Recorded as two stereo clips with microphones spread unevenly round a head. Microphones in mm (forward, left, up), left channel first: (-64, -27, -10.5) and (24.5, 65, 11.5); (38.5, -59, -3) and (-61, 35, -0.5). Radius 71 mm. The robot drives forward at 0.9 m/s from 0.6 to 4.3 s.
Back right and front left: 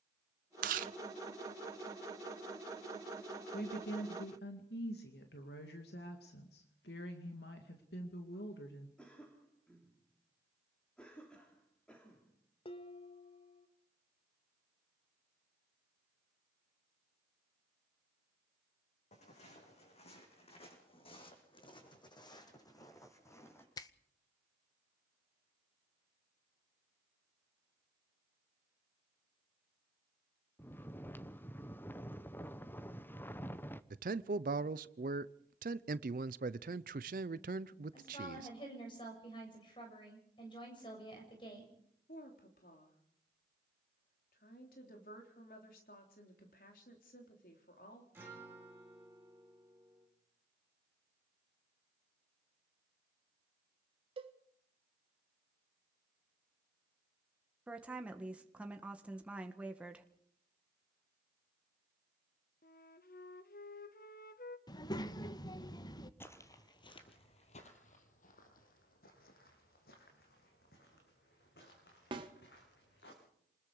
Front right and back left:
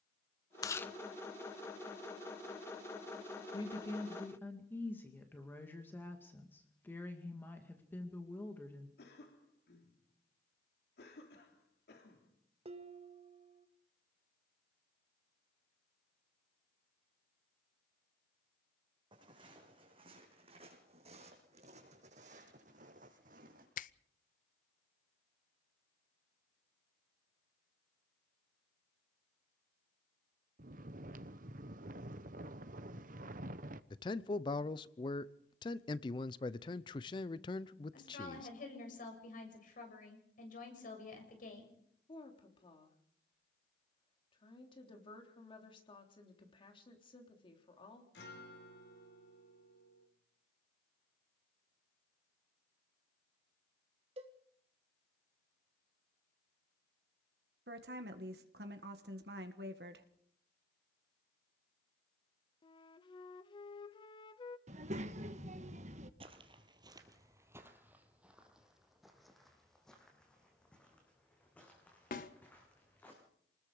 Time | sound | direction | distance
0.6 | chewing | 25° left | 0.7 m
3.5 | a woman speaking | 100° right | 1.9 m
9.0 | a cough | 50° right | 3.5 m
12.7 | dishes clattering | 175° left | 1.6 m
19.1 | footsteps | 170° right | 6.5 m
23.8 | a finger snap | 65° right | 0.6 m
30.6 | snoring | 145° left | 0.8 m
33.9 | a man speaking | 15° left | 0.7 m
37.9 | a woman speaking | 70° right | 7 m
42.1 | a woman speaking | 100° right | 3.5 m
48.1 | a guitar | 30° right | 4.5 m
54.2 | a cowbell | 85° left | 1.5 m
57.7 | a woman speaking | 125° left | 1.5 m
62.6 | a flute | 100° right | 0.9 m
64.7 | a child speaking | 165° left | 1.3 m
66.2 | footsteps | 150° left | 2 m
72.1 | a snare drum | 10° right | 1.5 m